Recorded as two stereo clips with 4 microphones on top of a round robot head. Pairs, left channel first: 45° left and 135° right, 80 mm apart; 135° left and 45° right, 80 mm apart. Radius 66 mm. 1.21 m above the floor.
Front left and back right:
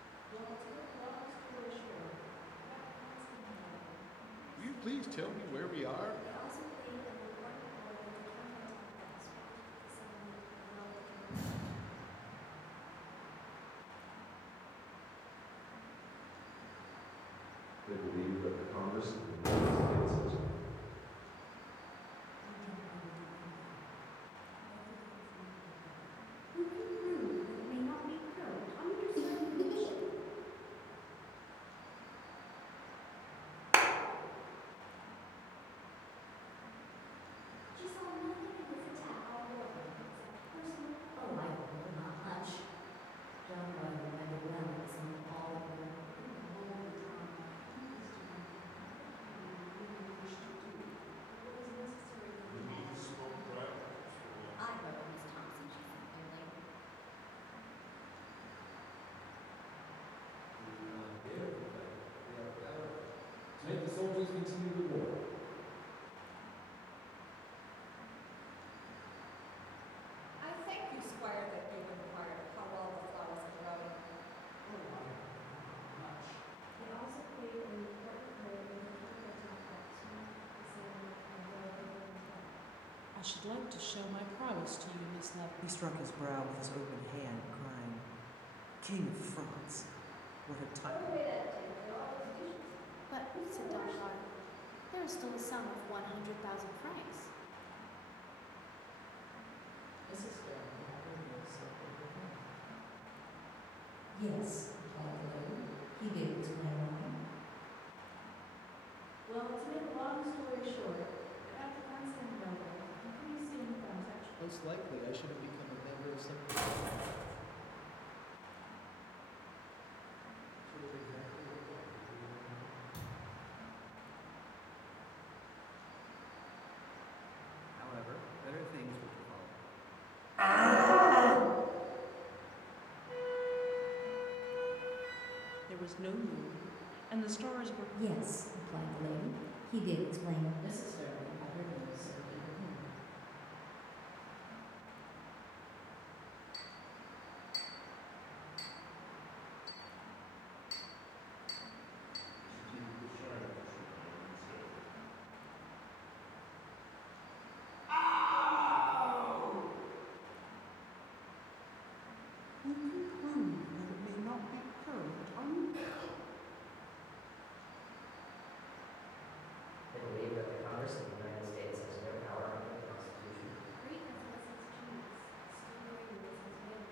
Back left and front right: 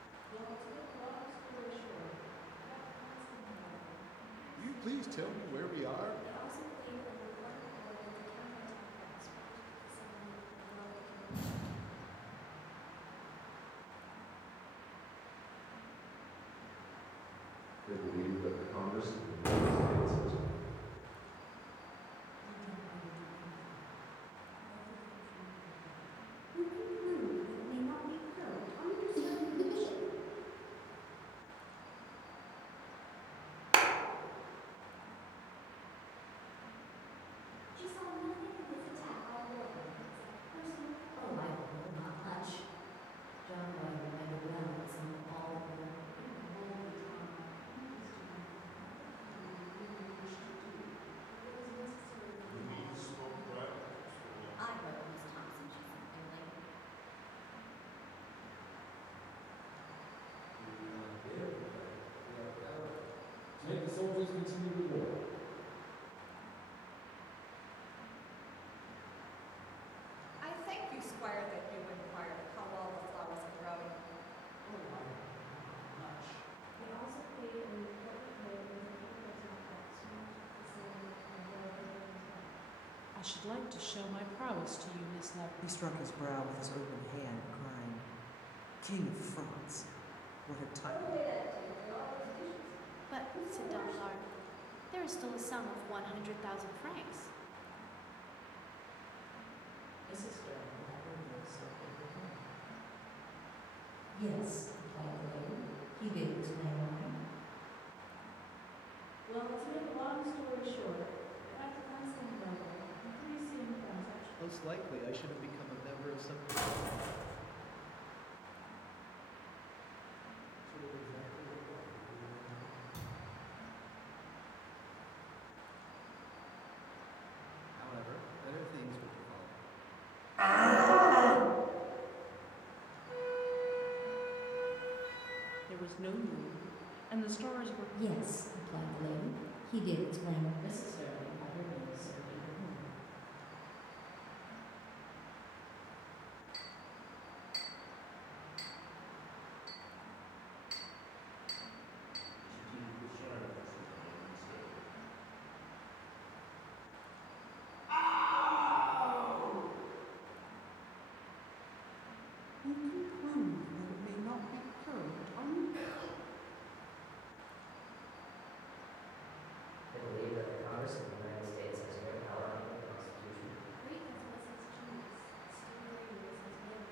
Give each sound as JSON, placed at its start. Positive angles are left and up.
{"t": 0.3, "sound": "a woman speaking", "azimuth_deg": -125, "distance_m": 2.0}
{"t": 4.6, "sound": "a man speaking", "azimuth_deg": -25, "distance_m": 0.5}
{"t": 6.2, "sound": "a woman speaking", "azimuth_deg": 105, "distance_m": 1.1}
{"t": 11.3, "sound": "an explosion", "azimuth_deg": 110, "distance_m": 0.9}
{"t": 17.9, "sound": "a man speaking", "azimuth_deg": -140, "distance_m": 1.6}
{"t": 19.4, "sound": "an explosion", "azimuth_deg": 75, "distance_m": 0.9}
{"t": 22.4, "sound": "a woman speaking", "azimuth_deg": 5, "distance_m": 0.7}
{"t": 26.5, "sound": "a woman speaking", "azimuth_deg": -25, "distance_m": 1.2}
{"t": 29.2, "sound": "a giggle", "azimuth_deg": 100, "distance_m": 0.9}
{"t": 33.7, "sound": "a clap", "azimuth_deg": -70, "distance_m": 0.5}
{"t": 37.7, "sound": "a woman speaking", "azimuth_deg": -105, "distance_m": 1.3}
{"t": 41.2, "sound": "a woman speaking", "azimuth_deg": 175, "distance_m": 1.3}
{"t": 46.1, "sound": "a woman speaking", "azimuth_deg": 150, "distance_m": 1.4}
{"t": 52.4, "sound": "a man speaking", "azimuth_deg": -90, "distance_m": 1.3}
{"t": 54.6, "sound": "a woman speaking", "azimuth_deg": 90, "distance_m": 0.9}
{"t": 60.6, "sound": "a man speaking", "azimuth_deg": 130, "distance_m": 1.5}
{"t": 63.6, "sound": "a man speaking", "azimuth_deg": 140, "distance_m": 1.1}
{"t": 70.4, "sound": "a woman speaking", "azimuth_deg": -135, "distance_m": 1.0}
{"t": 74.7, "sound": "a woman speaking", "azimuth_deg": 35, "distance_m": 1.5}
{"t": 76.8, "sound": "a woman speaking", "azimuth_deg": 115, "distance_m": 1.4}
{"t": 83.2, "sound": "a woman speaking", "azimuth_deg": -130, "distance_m": 0.5}
{"t": 85.6, "sound": "a woman speaking", "azimuth_deg": 175, "distance_m": 0.6}
{"t": 90.8, "sound": "a woman speaking", "azimuth_deg": -110, "distance_m": 1.7}
{"t": 93.1, "sound": "a woman speaking", "azimuth_deg": 30, "distance_m": 0.7}
{"t": 100.1, "sound": "a woman speaking", "azimuth_deg": -135, "distance_m": 1.8}
{"t": 104.1, "sound": "a woman speaking", "azimuth_deg": 55, "distance_m": 2.5}
{"t": 109.3, "sound": "a woman speaking", "azimuth_deg": 135, "distance_m": 1.4}
{"t": 114.4, "sound": "a man speaking", "azimuth_deg": 55, "distance_m": 0.5}
{"t": 116.5, "sound": "an explosion", "azimuth_deg": 175, "distance_m": 0.8}
{"t": 120.6, "sound": "a man speaking", "azimuth_deg": 160, "distance_m": 1.0}
{"t": 122.9, "sound": "a thud", "azimuth_deg": 80, "distance_m": 1.0}
{"t": 127.8, "sound": "a man speaking", "azimuth_deg": -70, "distance_m": 0.6}
{"t": 130.4, "sound": "a shout", "azimuth_deg": -85, "distance_m": 0.7}
{"t": 133.1, "sound": "a flute", "azimuth_deg": -50, "distance_m": 1.2}
{"t": 135.7, "sound": "a woman speaking", "azimuth_deg": 165, "distance_m": 0.5}
{"t": 137.9, "sound": "a woman speaking", "azimuth_deg": 165, "distance_m": 0.6}
{"t": 140.6, "sound": "a woman speaking", "azimuth_deg": -175, "distance_m": 0.8}
{"t": 146.5, "sound": "a clink", "azimuth_deg": 30, "distance_m": 2.0}
{"t": 152.4, "sound": "a man speaking", "azimuth_deg": -20, "distance_m": 1.8}
{"t": 157.9, "sound": "a scream", "azimuth_deg": 150, "distance_m": 1.5}
{"t": 162.6, "sound": "a woman speaking", "azimuth_deg": -85, "distance_m": 0.6}
{"t": 165.7, "sound": "whispering", "azimuth_deg": -120, "distance_m": 1.9}
{"t": 169.9, "sound": "a man speaking", "azimuth_deg": -30, "distance_m": 1.4}
{"t": 173.6, "sound": "a woman speaking", "azimuth_deg": 160, "distance_m": 1.6}